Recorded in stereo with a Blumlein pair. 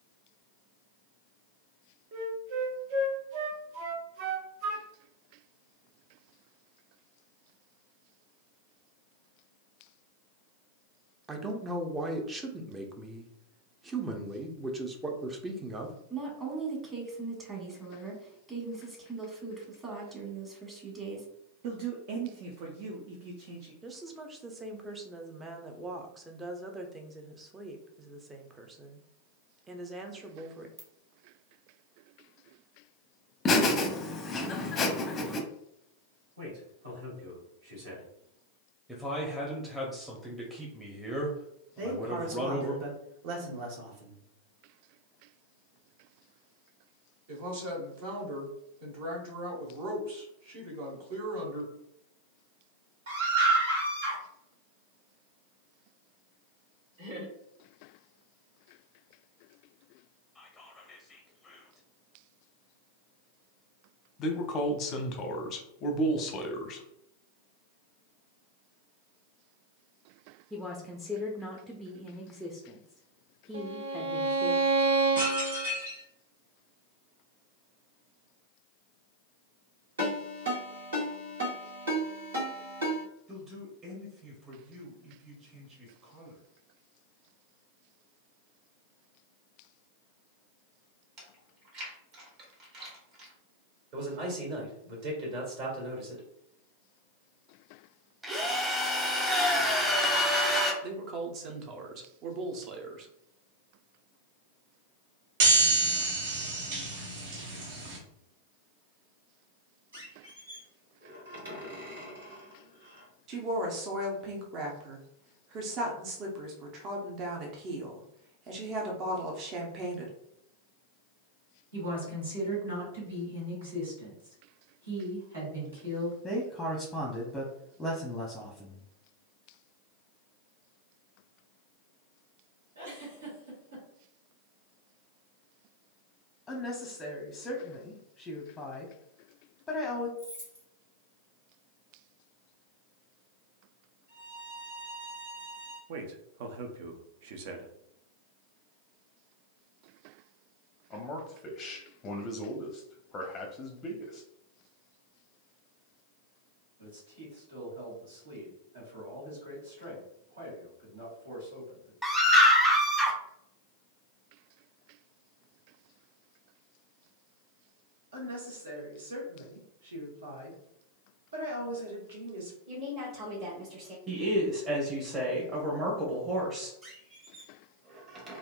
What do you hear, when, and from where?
2.1 s a flute: 45° right, 0.7 m
11.3 s a man speaking: 15° right, 0.6 m
16.1 s a woman speaking: 15° right, 1.3 m
21.6 s a man speaking: 50° right, 0.6 m
23.8 s a woman speaking: 20° right, 0.6 m
30.8 s a ringtone: 15° right, 1.3 m
33.5 s laughter: 25° left, 0.7 m
36.4 s a man speaking: 65° right, 1.6 m
38.9 s a man speaking: straight ahead, 0.7 m
41.8 s a man speaking: 50° right, 1.2 m
47.3 s a woman speaking: 55° right, 1.5 m
53.1 s a scream: 55° right, 1.5 m
57.0 s laughter: 55° right, 1.6 m
60.4 s whispering: 5° left, 0.7 m
64.2 s a man speaking: 35° left, 0.6 m
70.5 s a woman speaking: 5° right, 0.5 m
73.5 s a violin: 65° right, 0.5 m
75.2 s dishes clattering: 70° right, 2.0 m
80.0 s a ringtone: 70° right, 2.0 m
83.3 s a man speaking: 25° right, 1.7 m
91.2 s chewing: 40° right, 1.3 m
93.9 s a man speaking: 45° right, 1.6 m
98.2 s a drill: 5° right, 0.8 m
100.8 s a man speaking: 35° right, 0.7 m
105.4 s a chime: 50° right, 0.9 m
109.9 s a squeak: 70° right, 1.6 m
113.3 s a woman speaking: 35° right, 0.7 m
121.7 s a woman speaking: 70° right, 2.0 m
126.2 s a man speaking: 10° left, 0.7 m
132.8 s a giggle: 70° right, 1.4 m
136.5 s a woman speaking: 15° left, 0.7 m
140.2 s keys jangling: 65° right, 2.0 m
144.1 s a violin: 60° right, 1.6 m
145.9 s a man speaking: 50° right, 0.6 m
150.9 s a man speaking: 25° left, 0.6 m
156.8 s a man speaking: 70° right, 1.9 m
162.0 s a scream: 5° right, 0.9 m
168.1 s a woman speaking: 65° right, 1.2 m
172.7 s a woman speaking: 35° right, 1.2 m
174.1 s a woman speaking: 25° right, 1.1 m
176.8 s a squeak: 25° right, 1.2 m